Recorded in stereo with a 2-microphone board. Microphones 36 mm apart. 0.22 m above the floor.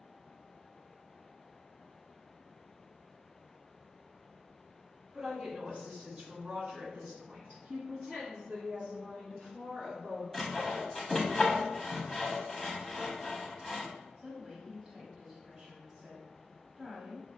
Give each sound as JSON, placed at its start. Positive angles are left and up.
{"t": 5.1, "sound": "a woman speaking", "side_deg": -25, "distance_m": 1.2}
{"t": 10.3, "sound": "sawing", "side_deg": 5, "distance_m": 0.7}
{"t": 14.2, "sound": "a woman speaking", "side_deg": -15, "distance_m": 1.0}